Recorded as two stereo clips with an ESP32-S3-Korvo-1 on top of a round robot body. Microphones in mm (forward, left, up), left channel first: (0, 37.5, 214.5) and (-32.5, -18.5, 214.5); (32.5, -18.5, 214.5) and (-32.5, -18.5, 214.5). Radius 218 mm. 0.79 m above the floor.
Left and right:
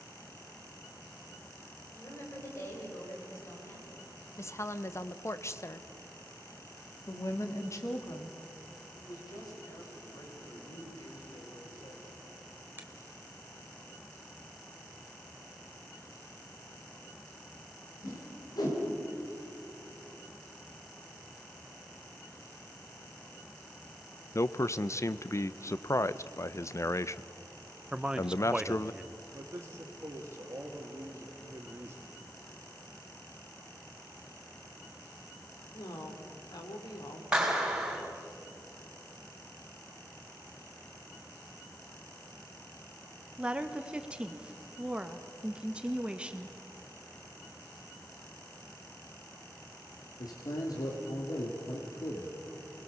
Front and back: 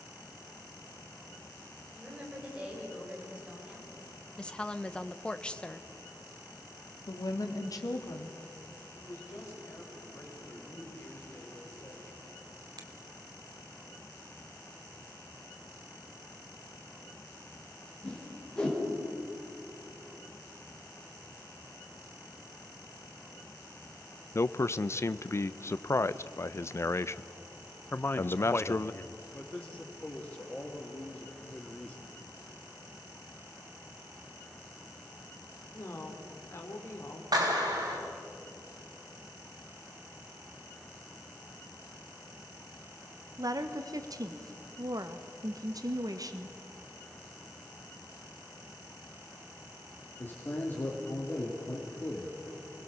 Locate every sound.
1.9 s a woman speaking: 105° left, 5.5 m
4.4 s a woman speaking: 70° left, 1.2 m
7.1 s a woman speaking: 25° left, 2.5 m
8.9 s a man speaking: 45° left, 6 m
12.8 s a finger snap: straight behind, 1.5 m
18.0 s a whoosh: 80° left, 4.5 m
24.3 s a man speaking: 35° left, 0.8 m
27.9 s a man speaking: 45° right, 0.9 m
29.3 s a man speaking: 65° right, 1.9 m
35.7 s a woman speaking: 50° left, 3 m
37.3 s a clap: 165° left, 5 m
43.4 s a woman speaking: 165° left, 1.3 m
50.2 s a man speaking: 60° left, 2.5 m